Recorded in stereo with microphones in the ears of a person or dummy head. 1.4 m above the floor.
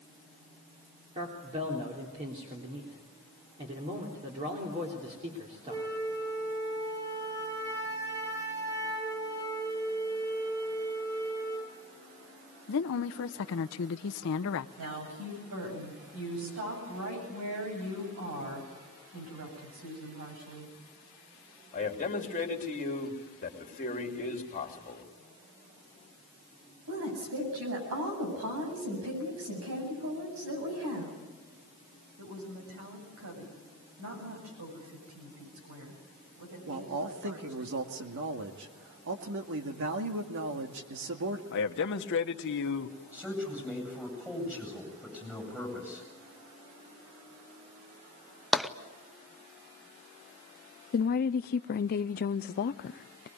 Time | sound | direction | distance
1.1 | a man speaking | 30° right (ahead or behind) | 3.5 m
5.7 | a flute | 25° right (ahead or behind) | 7.5 m
12.7 | a woman speaking | 65° left (ahead or behind) | 0.8 m
14.8 | a woman speaking | 85° right | 9.5 m
21.7 | a man speaking | 35° left (ahead or behind) | 3 m
26.9 | a woman speaking | 80° right | 8 m
32.2 | a woman speaking | 80° right | 7 m
36.7 | a man speaking | 65° right (ahead or behind) | 2 m
41.5 | a man speaking | 65° left (ahead or behind) | 1.4 m
43.1 | a man speaking | 10° right (ahead or behind) | 8.5 m
48.5 | tapping | centre (ahead or behind) | 0.6 m
50.9 | a woman speaking | 45° left (ahead or behind) | 0.5 m